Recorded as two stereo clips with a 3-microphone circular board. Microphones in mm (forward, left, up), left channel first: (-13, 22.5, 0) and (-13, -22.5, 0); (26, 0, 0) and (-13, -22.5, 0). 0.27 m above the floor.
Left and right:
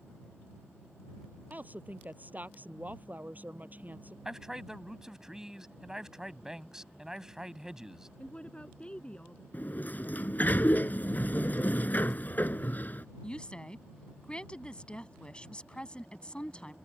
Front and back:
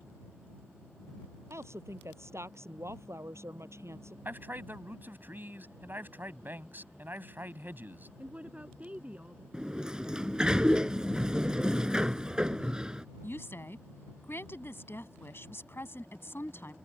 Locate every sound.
1.5 s a woman speaking: 140° right
4.2 s a man speaking: 165° right
8.2 s a woman speaking: 155° left
9.5 s a sliding door: 135° left
13.2 s a woman speaking: 25° left